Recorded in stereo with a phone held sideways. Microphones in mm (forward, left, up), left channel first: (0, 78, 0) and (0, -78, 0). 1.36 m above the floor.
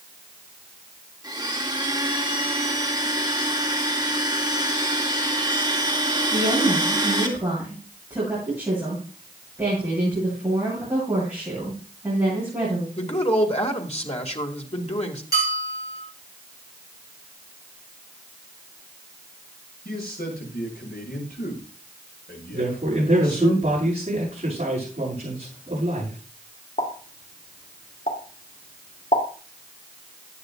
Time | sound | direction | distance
1.2 | a blender | 25° right (ahead or behind) | 1.8 m
6.3 | a woman speaking | 15° right (ahead or behind) | 9 m
13.0 | a woman speaking | 45° left (ahead or behind) | 1.8 m
15.3 | a bell | 85° left | 4.5 m
19.9 | a man speaking | 80° left | 7 m
22.5 | a man speaking | 40° right (ahead or behind) | 9 m
26.8 | a pop | 50° left (ahead or behind) | 2 m